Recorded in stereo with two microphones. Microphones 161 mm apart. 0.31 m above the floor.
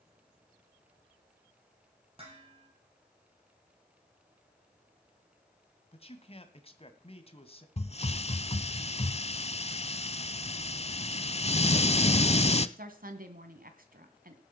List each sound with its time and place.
2.2 s dishes clattering: 35° right (ahead or behind), 6.5 m
5.9 s a man speaking: 35° left (ahead or behind), 1.7 m
7.8 s a hiss: 40° left (ahead or behind), 0.6 m
12.8 s a woman speaking: 60° right (ahead or behind), 2.5 m